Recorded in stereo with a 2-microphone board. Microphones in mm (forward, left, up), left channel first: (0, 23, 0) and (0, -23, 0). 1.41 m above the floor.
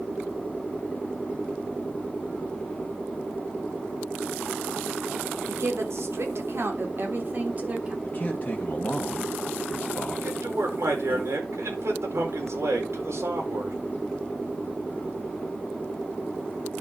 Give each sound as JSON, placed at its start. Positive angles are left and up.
{"t": 5.5, "sound": "a woman speaking", "side_deg": -80, "distance_m": 3.5}
{"t": 8.0, "sound": "a man speaking", "side_deg": 35, "distance_m": 1.6}
{"t": 10.2, "sound": "a man speaking", "side_deg": -75, "distance_m": 5.0}